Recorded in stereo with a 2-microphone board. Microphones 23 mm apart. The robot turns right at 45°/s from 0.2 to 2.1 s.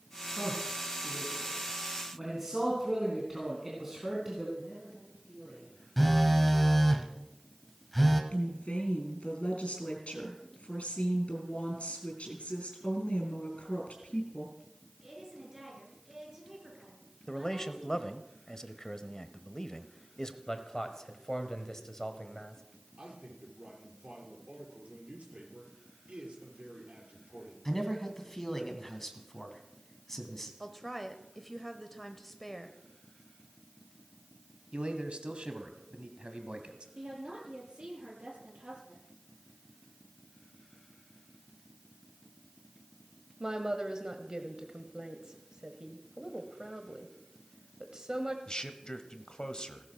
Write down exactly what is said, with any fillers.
But it's so thrilling the tone. It was heard to the In vain, the legislature, foreseeing the wants which exist only among a corrupt people. It isn't a dagger, it's a paper cut. The relation loving, as it occurs in the act of believing, is blood clots had formed in this dissolving mass. I think that writing vital articles in a newspaper is the very act of poetry. I never had the feeling in the house before, said Missus I'll try it, if you have the time to spare. He lay there still shivering beneath heavy blankets. She had not yet seen her destined husband. My mother is not given to complaints, said he, a little proudly. But so much... The ship drifted closer,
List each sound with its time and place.
0.3 s a man speaking: 60° left (ahead or behind), 3.5 m; by 4.5 s 10° right (ahead or behind), 3.5 m
4.6 s a man speaking: 15° left (ahead or behind), 7 m
6.0 s a phone buzzing: 10° left (ahead or behind), 1.6 m
8.3 s a woman speaking: 80° left, 4.5 m
15.0 s a woman speaking: 20° right (ahead or behind), 5.5 m
17.3 s a man speaking: 30° left (ahead or behind), 1.1 m
20.5 s a man speaking: 25° left (ahead or behind), 1.9 m
23.0 s a man speaking: 80° right, 5.5 m
27.6 s a man speaking: 20° left (ahead or behind), 2.5 m
30.6 s a woman speaking: 10° left (ahead or behind), 1.0 m
34.7 s a man speaking: 60° right (ahead or behind), 1.8 m
37.0 s a woman speaking: 55° right (ahead or behind), 8.5 m
43.4 s a woman speaking: 35° right (ahead or behind), 1.3 m
48.5 s a man speaking: 45° left (ahead or behind), 1.3 m